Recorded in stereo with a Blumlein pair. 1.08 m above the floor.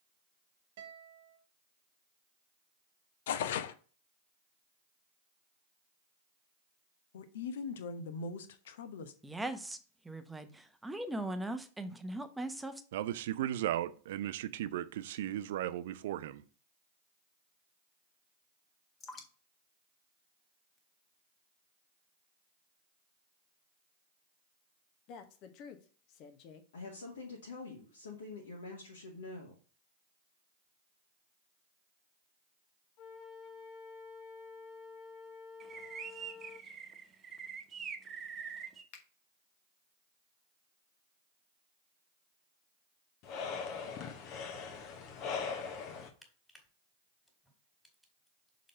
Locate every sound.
0.8 s a guitar: 55° right, 1.4 m
3.3 s tearing paper: 55° left, 0.6 m
7.1 s a woman speaking: 60° left, 1.0 m
9.2 s a woman speaking: 5° right, 0.9 m
12.9 s a man speaking: 55° right, 0.5 m
19.0 s dripping: 25° left, 1.7 m
25.1 s a woman speaking: 40° left, 1.0 m
26.7 s a woman speaking: 65° left, 1.5 m
33.0 s a flute: 45° left, 1.4 m
35.6 s a bird: 25° right, 1.0 m
38.9 s a finger snap: 40° left, 1.3 m
43.2 s breathing: 40° left, 1.0 m
46.2 s crushing: 5° left, 2.5 m